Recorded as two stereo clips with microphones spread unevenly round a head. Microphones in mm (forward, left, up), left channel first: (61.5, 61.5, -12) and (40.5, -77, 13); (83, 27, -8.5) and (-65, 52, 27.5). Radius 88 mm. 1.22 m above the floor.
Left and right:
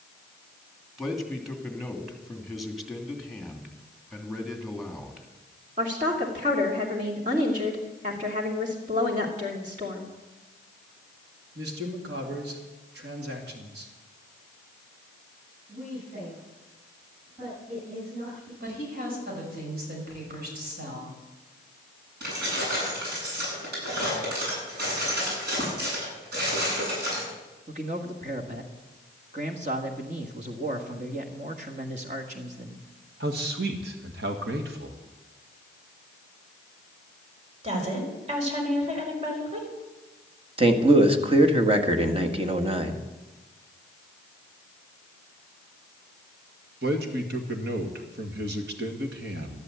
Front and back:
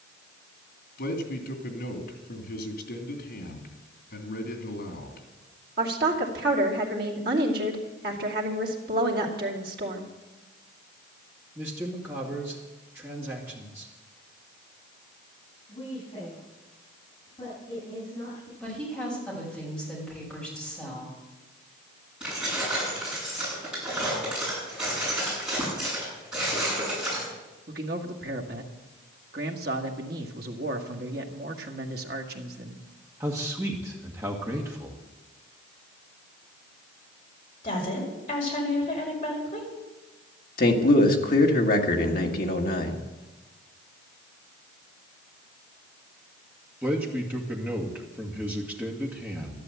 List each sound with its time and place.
1.0 s a man speaking: 10° right, 3 m
5.8 s a woman speaking: 150° right, 2.5 m
11.6 s a man speaking: 110° right, 2.5 m
15.7 s a woman speaking: 75° right, 8.5 m
18.6 s a woman speaking: 95° right, 6 m
22.2 s keys jangling: 105° right, 9 m
27.7 s a man speaking: 150° right, 1.5 m
33.2 s a man speaking: 110° right, 1.6 m
37.6 s a woman speaking: 60° right, 5 m
40.6 s a man speaking: 50° right, 1.8 m
46.8 s a man speaking: 105° right, 2 m